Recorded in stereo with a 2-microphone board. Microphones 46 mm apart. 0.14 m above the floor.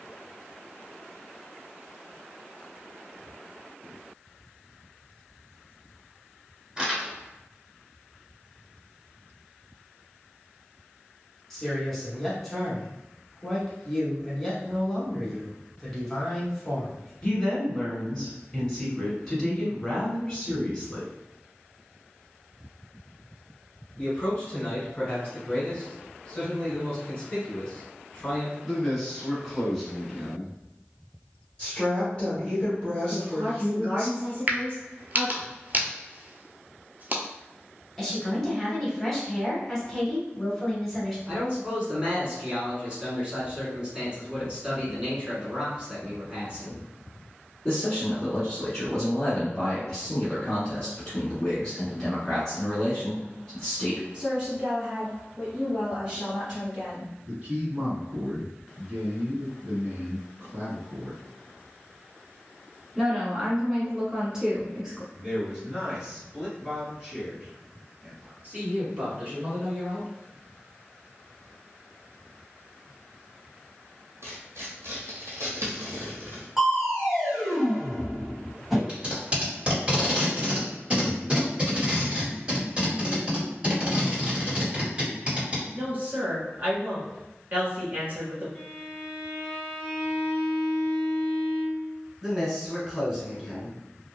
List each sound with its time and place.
6.8 s crumpling: 15° right (ahead or behind), 0.9 m
11.5 s a man speaking: 5° left (ahead or behind), 1.0 m
17.2 s a woman speaking: 5° left (ahead or behind), 1.2 m
24.0 s a man speaking: 25° left (ahead or behind), 1.7 m
28.6 s a man speaking: 5° left (ahead or behind), 1.1 m
31.6 s a woman speaking: 15° left (ahead or behind), 1.3 m
33.1 s a woman speaking: 50° right (ahead or behind), 1.5 m
34.5 s a crack: 40° right (ahead or behind), 0.6 m
38.0 s a woman speaking: 10° left (ahead or behind), 1.2 m
41.3 s a man speaking: 20° right (ahead or behind), 1.3 m
47.6 s a man speaking: 10° left (ahead or behind), 1.1 m
54.1 s a woman speaking: 10° right (ahead or behind), 1.9 m
57.3 s a man speaking: 35° right (ahead or behind), 1.5 m
63.0 s a woman speaking: 15° right (ahead or behind), 1.1 m
65.1 s a man speaking: 15° right (ahead or behind), 2.0 m
68.4 s a woman speaking: 30° right (ahead or behind), 1.8 m
74.2 s tearing paper: 80° right, 1.1 m
76.6 s crushing: 5° right (ahead or behind), 1.3 m
78.9 s tape being pulled: 20° right (ahead or behind), 1.9 m
85.7 s a woman speaking: 35° right (ahead or behind), 1.4 m
88.5 s a violin: 20° left (ahead or behind), 0.8 m
92.2 s a man speaking: 10° right (ahead or behind), 1.2 m